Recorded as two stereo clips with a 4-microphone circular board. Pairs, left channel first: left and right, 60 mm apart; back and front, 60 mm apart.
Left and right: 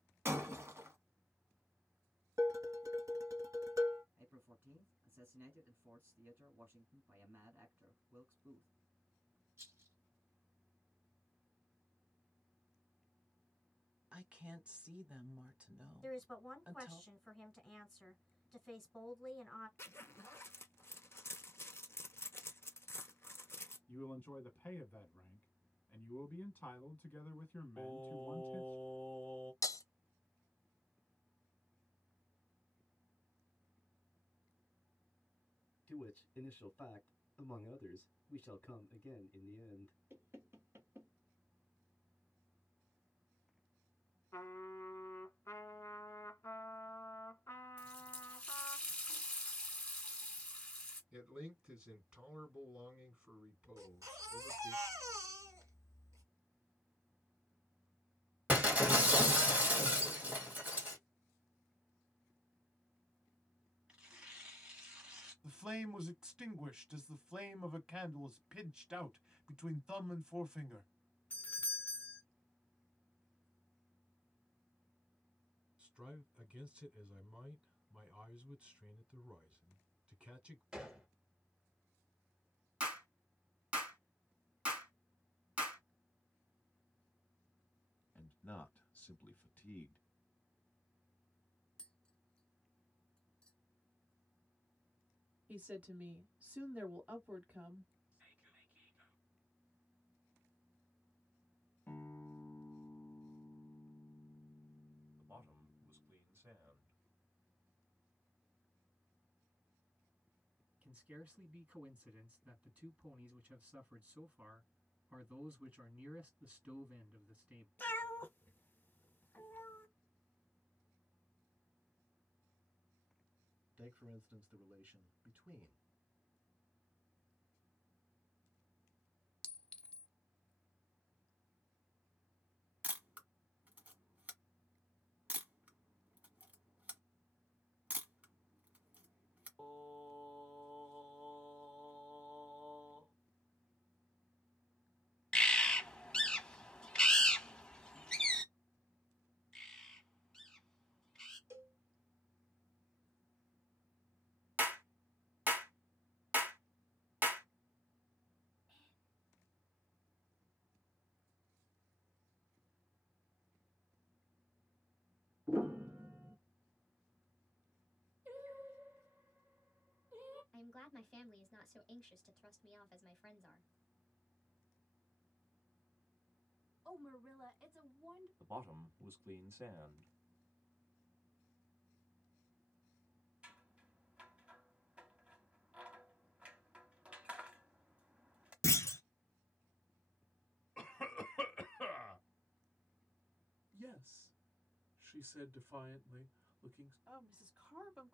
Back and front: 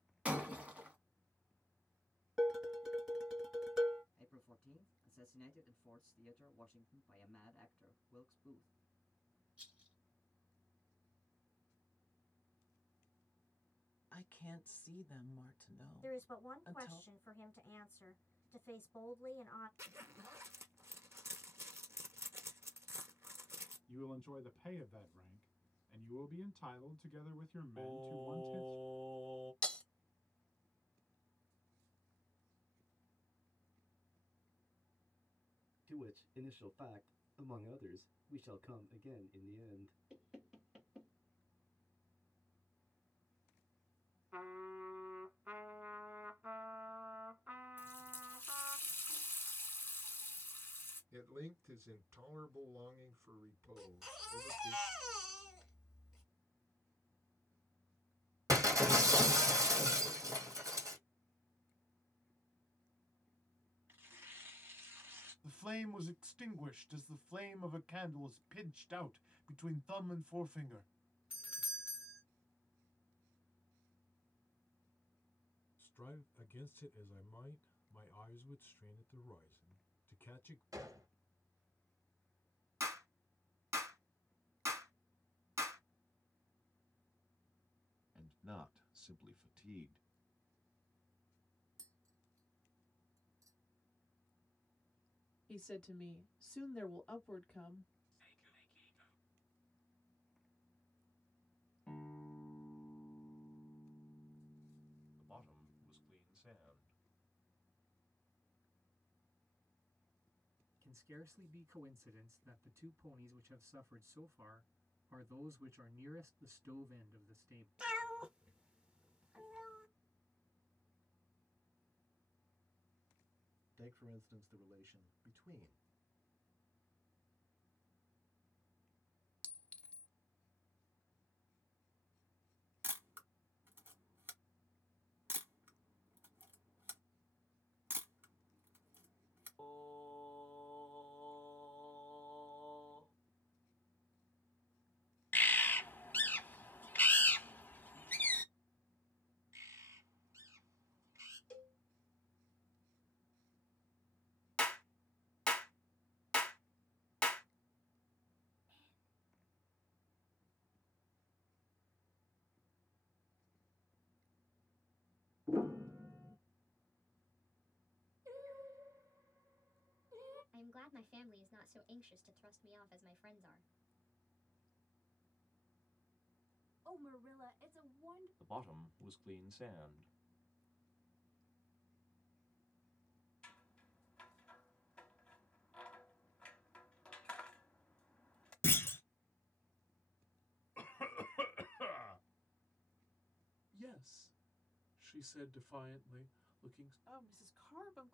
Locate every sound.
0.2 s breaking glass: 60° right, 1.2 m
2.4 s dishes clattering: 85° right, 1.8 m
4.2 s a man speaking: 110° right, 1.9 m
9.6 s a rattle: 65° right, 2.0 m
14.1 s a woman speaking: 140° right, 1.1 m
16.0 s a woman speaking: 170° left, 1.3 m
19.8 s a zipper: 45° left, 0.7 m
23.9 s a man speaking: 115° left, 1.1 m
27.8 s singing: 90° left, 1.5 m
29.6 s breaking glass: 105° left, 0.5 m
35.9 s a man speaking: 35° left, 1.6 m
40.1 s knocking: 75° right, 1.5 m
44.3 s a trumpet: 55° left, 1.2 m
47.8 s a running tap: 155° left, 1.1 m
51.1 s a man speaking: 25° right, 2.5 m
53.8 s a baby crying: 85° right, 1.7 m
58.5 s breaking glass: 25° right, 1.8 m
63.9 s tearing paper: 25° right, 1.4 m
65.4 s a man speaking: 40° right, 1.0 m
71.3 s a doorbell: 45° left, 2 m
75.8 s a man speaking: 150° right, 1.3 m
80.7 s a gunshot: 15° right, 1.3 m
82.8 s a clap: 25° right, 2.5 m
88.2 s a man speaking: 60° left, 1.2 m
91.8 s tapping: 15° left, 0.6 m
95.5 s a woman speaking: 120° right, 1.2 m
98.1 s whispering: 105° right, 1.6 m
101.9 s a guitar: 105° left, 1.0 m
105.2 s a man speaking: 75° right, 2 m
110.8 s a man speaking: 25° right, 2.5 m
117.8 s a cat meowing: 60° left, 0.7 m
123.8 s a man speaking: 30° right, 2 m
129.4 s a clink: 140° left, 0.7 m
132.8 s a camera shutter: 35° right, 1.3 m
139.6 s singing: 135° right, 1.3 m
145.3 s a bird: 155° left, 0.5 m
149.5 s a bird: 10° left, 0.7 m
151.5 s a cowbell: 110° right, 1.2 m
154.6 s a clap: 120° right, 0.9 m
158.7 s whispering: 5° left, 1.5 m
165.5 s a piano: 40° right, 1.3 m
168.2 s singing: 30° right, 1.7 m
170.5 s a woman speaking: 20° left, 1.5 m
176.8 s a woman speaking: 20° right, 2.0 m
178.4 s a man speaking: 80° right, 1.5 m
183.4 s scissors: 130° right, 0.8 m
188.6 s a clunk: 130° left, 0.5 m
190.8 s a cough: straight behind, 1.0 m
193.7 s a woman speaking: 80° right, 1.8 m
197.1 s a woman speaking: 65° right, 1.3 m